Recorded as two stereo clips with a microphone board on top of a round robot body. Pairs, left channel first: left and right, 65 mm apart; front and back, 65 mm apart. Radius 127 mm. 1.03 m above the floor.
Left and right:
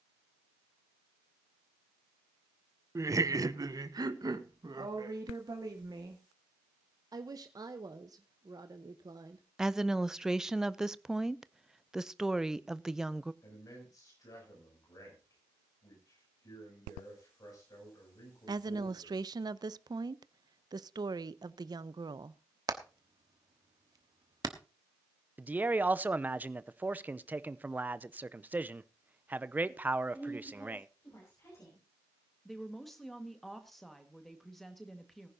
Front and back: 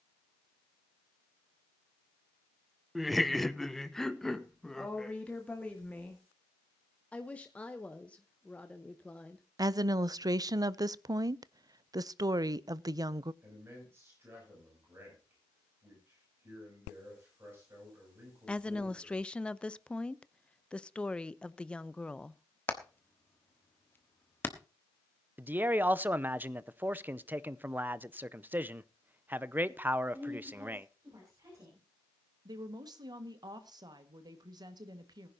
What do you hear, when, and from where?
3.0 s laughter: 95° right, 0.6 m; by 5.2 s 85° right, 2 m
4.8 s a woman speaking: 70° right, 1.7 m
7.1 s a woman speaking: 70° right, 1.0 m
9.6 s a woman speaking: 170° right, 0.5 m
13.4 s a man speaking: 125° left, 7 m
18.5 s a woman speaking: 75° right, 0.6 m
22.7 s hammering: 60° right, 1.2 m
25.4 s a man speaking: 135° right, 0.7 m
30.1 s a woman speaking: 135° left, 5.5 m
32.5 s a woman speaking: straight behind, 1.7 m